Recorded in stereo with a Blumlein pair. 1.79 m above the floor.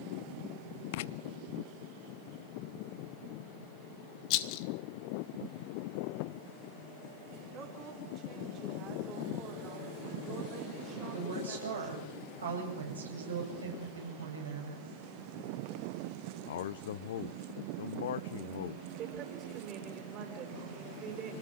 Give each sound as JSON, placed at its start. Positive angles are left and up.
{"t": 0.9, "sound": "writing", "azimuth_deg": 50, "distance_m": 0.7}
{"t": 4.3, "sound": "a rattle", "azimuth_deg": 40, "distance_m": 1.6}
{"t": 7.5, "sound": "a woman speaking", "azimuth_deg": -35, "distance_m": 5.5}
{"t": 11.0, "sound": "a woman speaking", "azimuth_deg": -70, "distance_m": 9.5}
{"t": 16.4, "sound": "a man speaking", "azimuth_deg": 60, "distance_m": 1.0}
{"t": 19.0, "sound": "a woman speaking", "azimuth_deg": -35, "distance_m": 9.0}